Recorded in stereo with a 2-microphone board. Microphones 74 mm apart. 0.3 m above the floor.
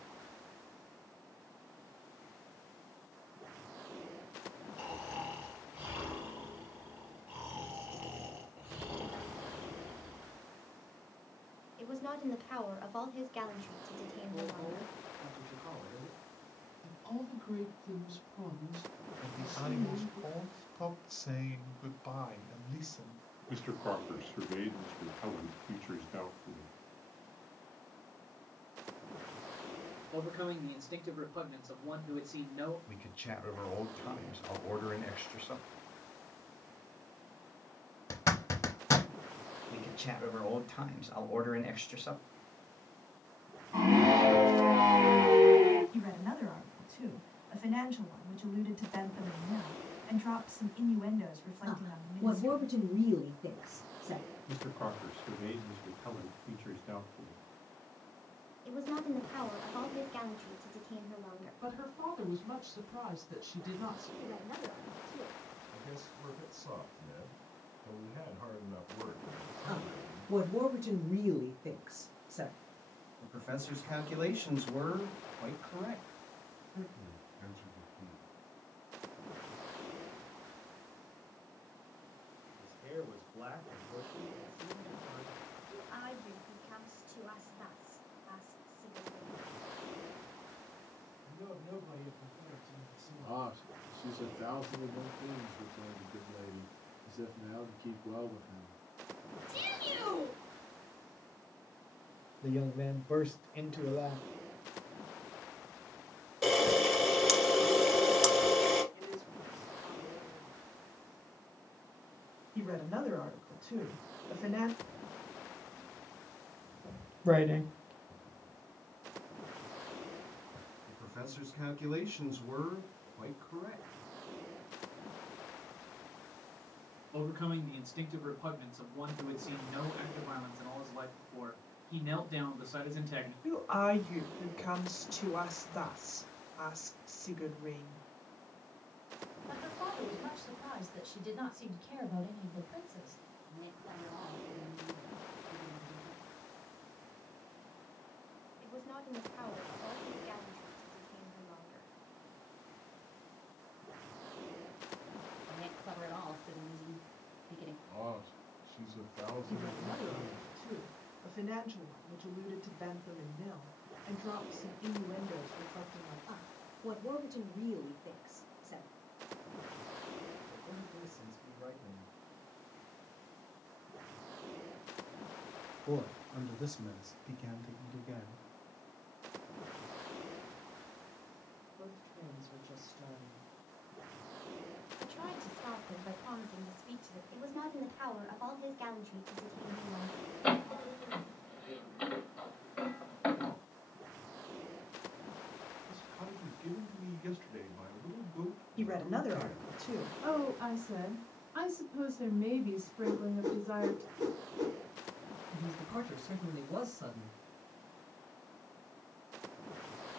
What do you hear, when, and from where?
4.8 s snoring: 30° right (ahead or behind), 2 m
11.8 s a woman speaking: 5° left (ahead or behind), 1.0 m
14.3 s a woman speaking: 50° right (ahead or behind), 3 m
16.8 s a woman speaking: 10° left (ahead or behind), 1.7 m
19.2 s a man speaking: 5° left (ahead or behind), 1.0 m
23.5 s a man speaking: 5° right (ahead or behind), 1.3 m
30.1 s a man speaking: 70° right (ahead or behind), 3 m
32.9 s a man speaking: 20° left (ahead or behind), 0.9 m
38.1 s a zipper: 45° left (ahead or behind), 0.7 m
39.7 s a man speaking: 15° left (ahead or behind), 1.0 m
43.7 s a scream: 60° right (ahead or behind), 3 m
45.9 s a woman speaking: 15° right (ahead or behind), 2.5 m
51.6 s a woman speaking: 55° right (ahead or behind), 2.5 m
54.5 s a man speaking: 10° right (ahead or behind), 1.6 m
58.6 s a woman speaking: centre (ahead or behind), 1.4 m
61.6 s a woman speaking: 70° right (ahead or behind), 3.5 m
64.2 s a woman speaking: 60° right (ahead or behind), 3 m
65.7 s a man speaking: 65° right (ahead or behind), 3.5 m
69.7 s a woman speaking: 50° right (ahead or behind), 1.3 m
73.2 s a man speaking: 35° right (ahead or behind), 1.7 m
76.7 s a man speaking: 40° right (ahead or behind), 2.5 m
82.6 s a man speaking: 25° right (ahead or behind), 1.2 m
85.7 s a woman speaking: 25° right (ahead or behind), 1.5 m
91.2 s a man speaking: 55° right (ahead or behind), 2.5 m
93.2 s a man speaking: 55° right (ahead or behind), 2.5 m
99.5 s a shout: 70° right (ahead or behind), 3.5 m
102.4 s a man speaking: 15° left (ahead or behind), 0.9 m
106.4 s a camera shutter: 5° right (ahead or behind), 1.3 m
108.9 s a woman speaking: 70° right (ahead or behind), 3.5 m
112.5 s a woman speaking: 15° right (ahead or behind), 1.5 m
114.8 s writing: 20° right (ahead or behind), 0.8 m
120.9 s a man speaking: 35° right (ahead or behind), 3.5 m
127.1 s a man speaking: 45° right (ahead or behind), 2.5 m
133.4 s a woman speaking: centre (ahead or behind), 0.9 m
139.5 s a woman speaking: 15° right (ahead or behind), 2 m
143.5 s a woman speaking: 70° right (ahead or behind), 3.5 m
148.6 s a woman speaking: 10° left (ahead or behind), 1.1 m
155.5 s a woman speaking: 5° right (ahead or behind), 0.9 m
157.8 s a man speaking: 65° right (ahead or behind), 2 m
159.5 s a woman speaking: 20° right (ahead or behind), 2 m
166.3 s a woman speaking: 60° right (ahead or behind), 3 m
170.5 s a man speaking: 45° right (ahead or behind), 1.6 m
175.9 s a man speaking: 5° left (ahead or behind), 1.5 m
181.8 s a woman speaking: 60° right (ahead or behind), 2.5 m
185.0 s a woman speaking: 15° right (ahead or behind), 1.0 m
187.3 s a woman speaking: 40° right (ahead or behind), 2.5 m
190.4 s a door slam: 15° left (ahead or behind), 1.2 m
195.9 s a man speaking: 20° right (ahead or behind), 2 m
198.8 s a woman speaking: centre (ahead or behind), 1.4 m
200.2 s a woman speaking: 35° right (ahead or behind), 2.5 m
203.0 s a whoosh: 60° right (ahead or behind), 3 m
205.5 s a man speaking: 60° right (ahead or behind), 3 m